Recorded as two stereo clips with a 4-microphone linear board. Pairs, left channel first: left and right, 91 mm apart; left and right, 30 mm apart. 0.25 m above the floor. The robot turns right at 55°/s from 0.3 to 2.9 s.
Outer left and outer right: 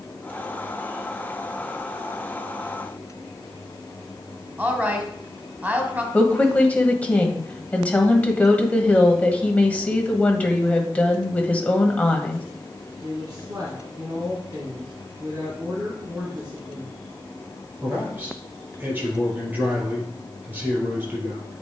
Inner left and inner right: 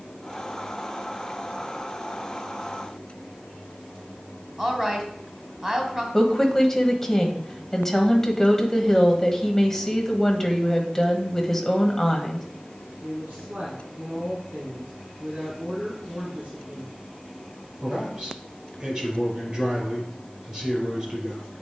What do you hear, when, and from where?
4.6 s a woman speaking: 15° right (ahead or behind), 1.6 m
6.1 s a woman speaking: 15° left (ahead or behind), 1.2 m
13.0 s a woman speaking: 35° right (ahead or behind), 2.5 m
17.8 s a man speaking: 20° right (ahead or behind), 4.5 m